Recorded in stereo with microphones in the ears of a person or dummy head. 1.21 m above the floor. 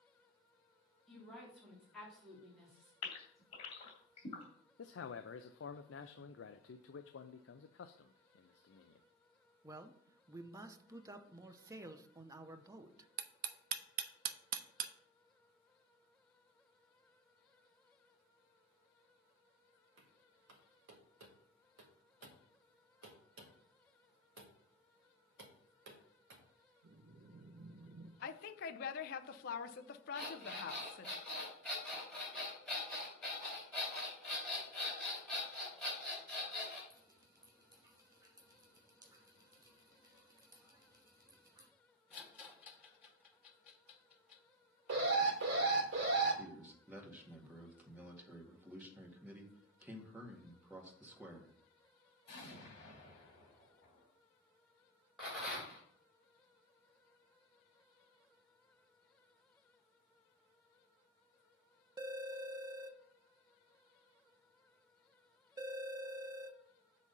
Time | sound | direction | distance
1.1 | a woman speaking | 5° right (ahead or behind) | 2.5 m
3.0 | a gasp | 35° left (ahead or behind) | 2.5 m
4.8 | a man speaking | 65° left (ahead or behind) | 0.6 m
9.6 | a man speaking | 15° right (ahead or behind) | 0.6 m
13.2 | hammering | 45° right (ahead or behind) | 0.7 m
20.0 | knocking | 65° right (ahead or behind) | 1.9 m
26.8 | breathing | 65° right (ahead or behind) | 0.7 m
28.2 | a woman speaking | 60° left (ahead or behind) | 0.7 m
30.1 | an alarm clock | centre (ahead or behind) | 4.5 m
36.9 | dripping | 25° right (ahead or behind) | 1.0 m
42.1 | a rattle | 10° left (ahead or behind) | 1.8 m
44.9 | an alarm | 70° right (ahead or behind) | 2.5 m
46.4 | a man speaking | 5° right (ahead or behind) | 1.7 m
52.3 | an explosion | 35° left (ahead or behind) | 2.5 m
55.2 | a rattle | 10° right (ahead or behind) | 4.5 m
62.0 | a phone ringing | 25° right (ahead or behind) | 0.5 m